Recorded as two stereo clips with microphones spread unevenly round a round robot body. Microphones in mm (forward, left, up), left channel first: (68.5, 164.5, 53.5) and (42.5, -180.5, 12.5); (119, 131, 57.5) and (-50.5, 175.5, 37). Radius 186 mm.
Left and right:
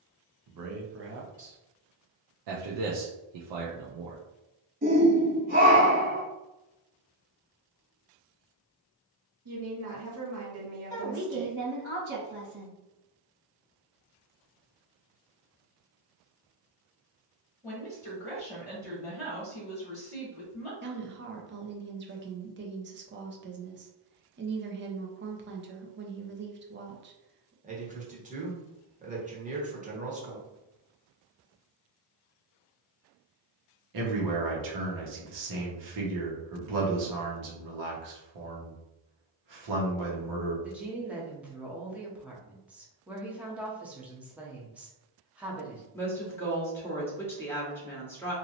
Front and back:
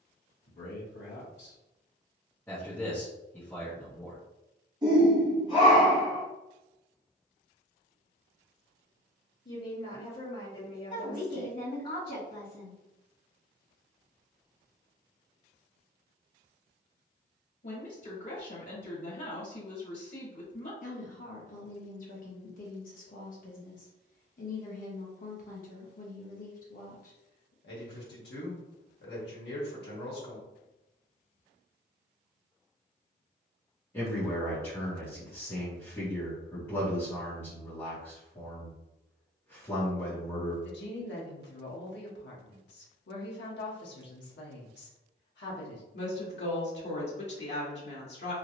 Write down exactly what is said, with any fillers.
Brave, perhaps? After this, he fired no more. You need not have reminded me of Don't this. be giving them an object lesson. When Mister Gresham entered the house, he was received with much... Ellen Harp all Indians reckon digging's a squaw's business, and neither him nor Cornplanter when he relieved watch. eighteen fifty-two, electioneered for General Scott. Everywhere I turn I see the same figure, her bloodless arms and relaxed form, flung by the murderer. The genie led him through all the apartments, where he found officers and slaves, habited. Most of the Gauls towards which the average man struck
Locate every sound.
0.5 s a man speaking: 70° right, 0.9 m; by 1.6 s 25° right, 0.9 m
2.5 s a man speaking: 100° right, 0.7 m
4.8 s a shout: 145° right, 1.3 m
9.4 s a woman speaking: 65° right, 1.9 m
10.9 s a woman speaking: 70° right, 2.0 m
17.6 s a woman speaking: straight ahead, 1.5 m
20.8 s a woman speaking: 50° right, 0.8 m
27.6 s a man speaking: 30° right, 1.3 m
33.9 s a man speaking: 95° right, 1.2 m
40.6 s a woman speaking: 10° right, 1.0 m
45.9 s a woman speaking: straight ahead, 1.1 m